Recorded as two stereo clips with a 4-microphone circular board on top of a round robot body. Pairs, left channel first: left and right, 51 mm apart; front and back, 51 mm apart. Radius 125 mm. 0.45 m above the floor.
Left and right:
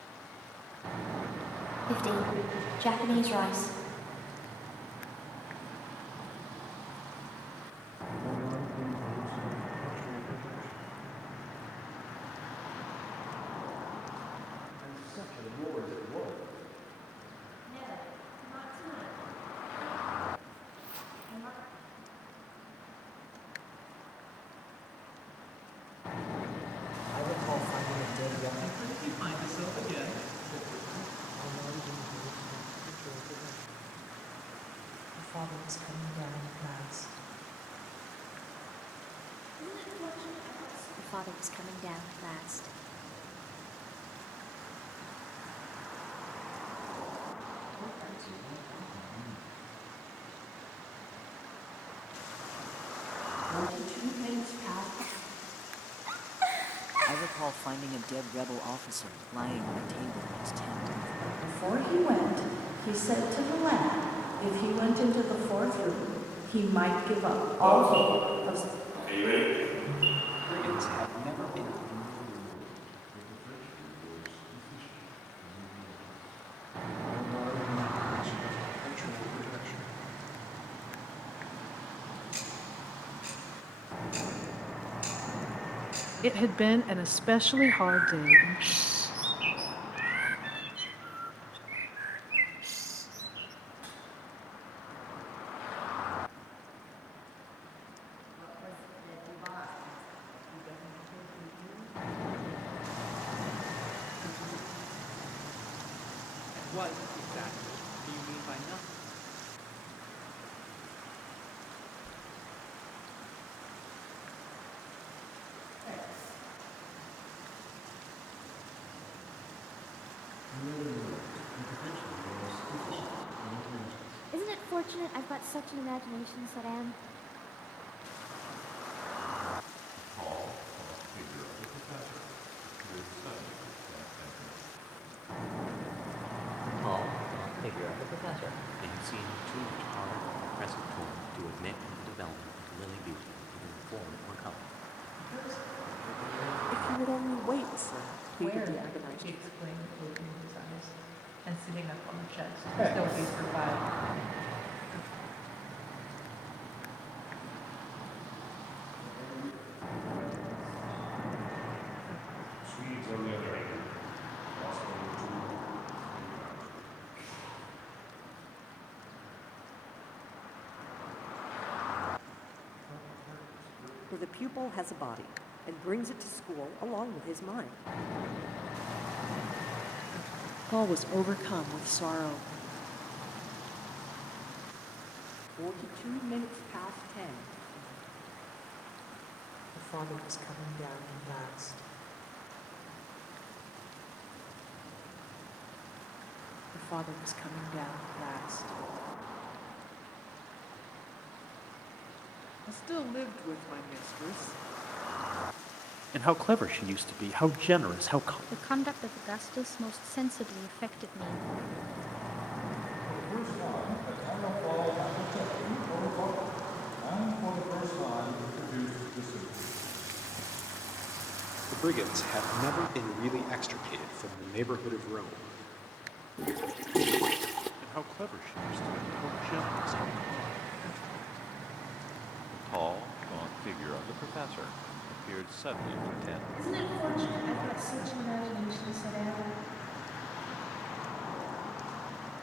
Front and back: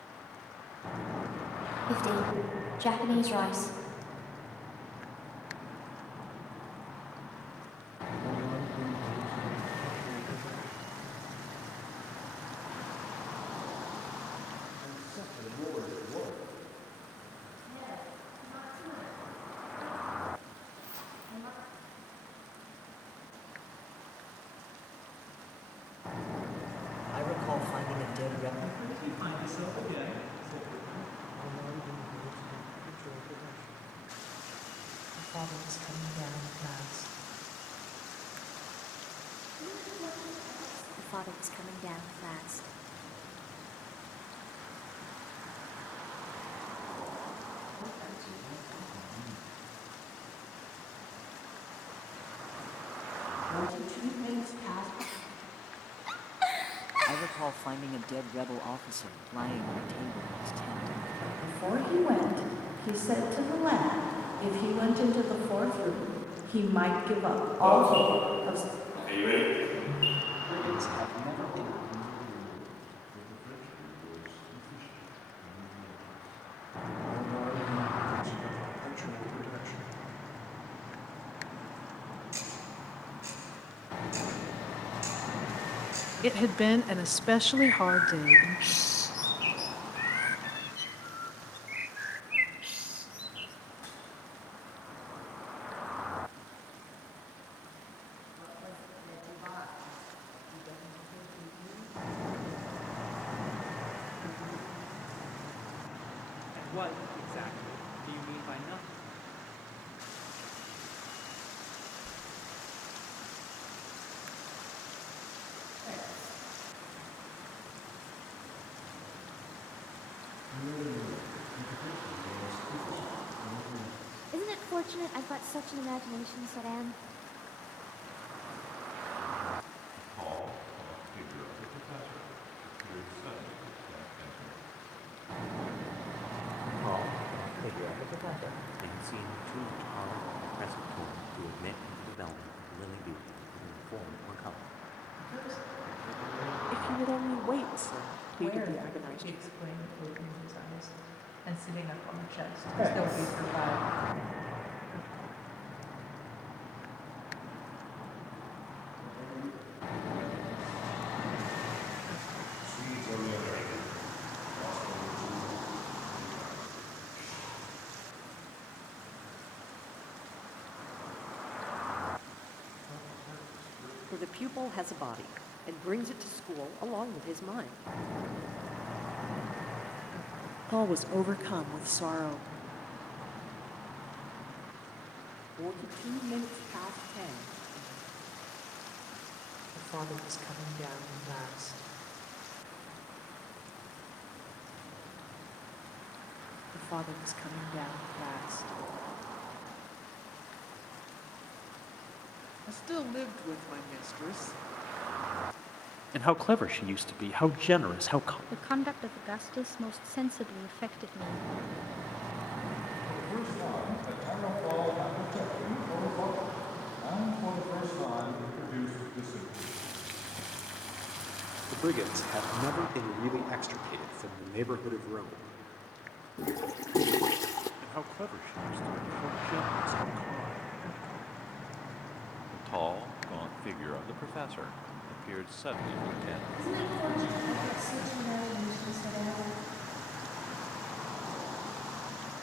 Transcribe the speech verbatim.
fifty. Japanese rice. Father was coming down in the clouds. The father was coming down fast. I recall finding a dead rebel officer lying on a table in his tent. Before he went, he said to the lad, if he went into the fourth room, he might give up all hope of... Okay, you ready? Crickets have never been... It had been an especially hard day. What exactly do you mean by nothing? Isn't it fortunate I've got such an imagination, Saddam? Being seen too hard and impressive form to admit the development of lily beauty in form or color. If you would only wait, sir, pleaded the agonized he exclaimed, closing his eyes and sitting up on the chest as though he survived. For the pupil has a body and brings it to school along with his mind. Paul was overcome with sorrow. Forty-two minutes past ten. The father was coming down in fast. The father was coming down fast. I still lived with my mistress. And how clever she used to be, how generous, how... Com- the conduct of Augustus most sensibly affected me. For the first time, Admiral Paul had protection for a book, and for the first time introduced discipline. The brigands had never been really extricated from the neighborhood of Rome. And how clever she used to be, how generous, how calm. Tall, gaunt figure of the professor appeared suddenly in the tent. Isn't it fortunate that such an imagination, Saddam?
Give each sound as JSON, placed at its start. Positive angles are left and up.
{"t": 1.9, "sound": "a woman speaking", "azimuth_deg": 30, "distance_m": 3.5}
{"t": 8.2, "sound": "a man speaking", "azimuth_deg": -50, "distance_m": 3.0}
{"t": 14.8, "sound": "a man speaking", "azimuth_deg": 15, "distance_m": 3.5}
{"t": 17.7, "sound": "a woman speaking", "azimuth_deg": -170, "distance_m": 5.0}
{"t": 20.5, "sound": "a zipper", "azimuth_deg": -145, "distance_m": 5.0}
{"t": 27.1, "sound": "a man speaking", "azimuth_deg": 65, "distance_m": 3.5}
{"t": 28.6, "sound": "a man speaking", "azimuth_deg": -165, "distance_m": 6.5}
{"t": 31.3, "sound": "a man speaking", "azimuth_deg": -150, "distance_m": 1.8}
{"t": 35.2, "sound": "a woman speaking", "azimuth_deg": -70, "distance_m": 3.0}
{"t": 39.6, "sound": "a woman speaking", "azimuth_deg": -135, "distance_m": 8.0}
{"t": 41.0, "sound": "a woman speaking", "azimuth_deg": -20, "distance_m": 1.5}
{"t": 47.8, "sound": "a man speaking", "azimuth_deg": -115, "distance_m": 5.0}
{"t": 53.5, "sound": "a woman speaking", "azimuth_deg": -10, "distance_m": 5.5}
{"t": 55.0, "sound": "a giggle", "azimuth_deg": -95, "distance_m": 1.7}
{"t": 57.1, "sound": "a man speaking", "azimuth_deg": -10, "distance_m": 0.7}
{"t": 61.2, "sound": "a woman speaking", "azimuth_deg": -130, "distance_m": 4.0}
{"t": 67.6, "sound": "an alarm", "azimuth_deg": -40, "distance_m": 7.0}
{"t": 70.4, "sound": "a man speaking", "azimuth_deg": -160, "distance_m": 5.0}
{"t": 71.8, "sound": "a man speaking", "azimuth_deg": 5, "distance_m": 7.0}
{"t": 77.1, "sound": "a man speaking", "azimuth_deg": -15, "distance_m": 4.0}
{"t": 82.3, "sound": "ticking", "azimuth_deg": -145, "distance_m": 5.5}
{"t": 86.2, "sound": "a woman speaking", "azimuth_deg": -100, "distance_m": 0.8}
{"t": 87.6, "sound": "a bird", "azimuth_deg": -20, "distance_m": 0.5}
{"t": 91.7, "sound": "a bird", "azimuth_deg": -110, "distance_m": 0.6}
{"t": 93.7, "sound": "a whoosh", "azimuth_deg": -35, "distance_m": 4.0}
{"t": 98.4, "sound": "a woman speaking", "azimuth_deg": -135, "distance_m": 5.5}
{"t": 100.5, "sound": "a woman speaking", "azimuth_deg": -15, "distance_m": 3.0}
{"t": 106.5, "sound": "a man speaking", "azimuth_deg": 30, "distance_m": 2.0}
{"t": 112.0, "sound": "a whoosh", "azimuth_deg": -75, "distance_m": 1.7}
{"t": 115.8, "sound": "a man speaking", "azimuth_deg": -115, "distance_m": 5.0}
{"t": 120.5, "sound": "a man speaking", "azimuth_deg": -160, "distance_m": 7.0}
{"t": 124.3, "sound": "a woman speaking", "azimuth_deg": -125, "distance_m": 1.0}
{"t": 130.0, "sound": "a man speaking", "azimuth_deg": -125, "distance_m": 4.5}
{"t": 136.7, "sound": "a man speaking", "azimuth_deg": -170, "distance_m": 1.7}
{"t": 138.8, "sound": "a man speaking", "azimuth_deg": 5, "distance_m": 1.8}
{"t": 145.2, "sound": "a man speaking", "azimuth_deg": -75, "distance_m": 6.0}
{"t": 146.7, "sound": "a woman speaking", "azimuth_deg": 50, "distance_m": 1.1}
{"t": 148.4, "sound": "a woman speaking", "azimuth_deg": -25, "distance_m": 3.5}
{"t": 152.8, "sound": "a man speaking", "azimuth_deg": -165, "distance_m": 3.5}
{"t": 159.0, "sound": "a man speaking", "azimuth_deg": 0, "distance_m": 5.5}
{"t": 162.6, "sound": "a man speaking", "azimuth_deg": 5, "distance_m": 10.0}
{"t": 167.1, "sound": "an explosion", "azimuth_deg": 20, "distance_m": 8.5}
{"t": 172.7, "sound": "a man speaking", "azimuth_deg": -75, "distance_m": 4.0}
{"t": 174.1, "sound": "a man speaking", "azimuth_deg": 115, "distance_m": 1.1}
{"t": 180.7, "sound": "a woman speaking", "azimuth_deg": 145, "distance_m": 1.0}
{"t": 185.6, "sound": "a woman speaking", "azimuth_deg": 145, "distance_m": 1.5}
{"t": 189.8, "sound": "a woman speaking", "azimuth_deg": 95, "distance_m": 1.9}
{"t": 196.7, "sound": "a woman speaking", "azimuth_deg": 40, "distance_m": 1.2}
{"t": 202.7, "sound": "a woman speaking", "azimuth_deg": 70, "distance_m": 1.3}
{"t": 206.1, "sound": "a man speaking", "azimuth_deg": -50, "distance_m": 0.8}
{"t": 208.5, "sound": "a woman speaking", "azimuth_deg": 170, "distance_m": 0.7}
{"t": 213.1, "sound": "a man speaking", "azimuth_deg": 45, "distance_m": 4.5}
{"t": 219.5, "sound": "boiling", "azimuth_deg": -105, "distance_m": 2.0}
{"t": 221.7, "sound": "a man speaking", "azimuth_deg": 165, "distance_m": 1.6}
{"t": 226.4, "sound": "a toilet flushing", "azimuth_deg": 0, "distance_m": 0.6}
{"t": 227.8, "sound": "a man speaking", "azimuth_deg": -155, "distance_m": 0.9}
{"t": 232.5, "sound": "a man speaking", "azimuth_deg": -70, "distance_m": 0.7}
{"t": 236.6, "sound": "a woman speaking", "azimuth_deg": -155, "distance_m": 7.5}